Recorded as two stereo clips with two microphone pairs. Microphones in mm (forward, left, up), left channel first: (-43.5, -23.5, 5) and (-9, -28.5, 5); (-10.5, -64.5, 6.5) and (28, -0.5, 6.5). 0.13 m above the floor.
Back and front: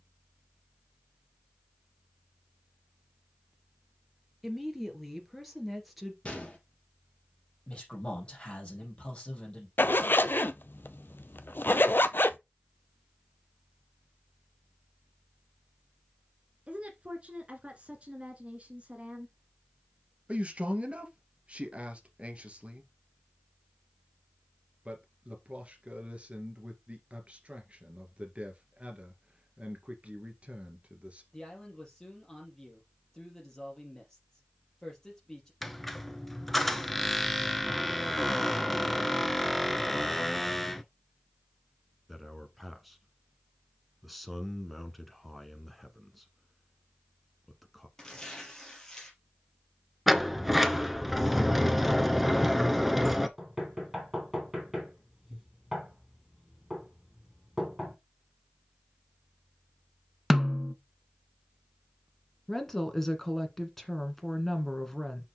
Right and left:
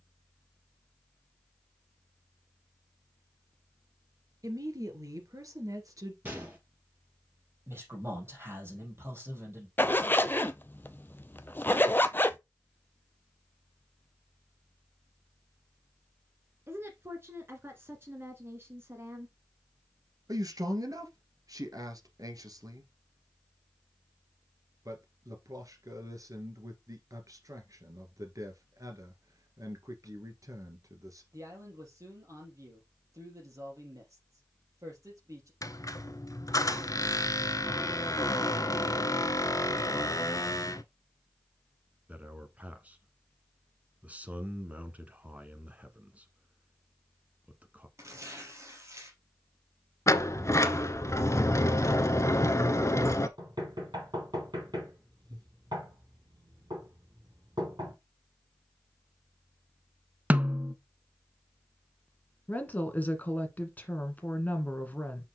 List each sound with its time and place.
4.4 s a woman speaking: 80° left, 2 m
6.2 s a gunshot: 120° left, 3.5 m
7.7 s a man speaking: 115° left, 4 m
9.8 s a zipper: straight behind, 0.6 m
16.7 s a woman speaking: 20° left, 1.4 m
20.3 s a man speaking: 40° left, 1.9 m
24.9 s a man speaking: 35° left, 1.9 m
31.3 s a man speaking: 95° left, 3.5 m
35.6 s a squeak: 110° right, 0.7 m
42.1 s a man speaking: 90° left, 1.2 m
48.0 s tearing paper: 100° left, 2.5 m
50.1 s a sliding door: 100° right, 0.9 m
53.4 s knocking: 70° left, 3 m
60.3 s a snare drum: 80° left, 0.8 m
62.5 s a woman speaking: 130° right, 1.6 m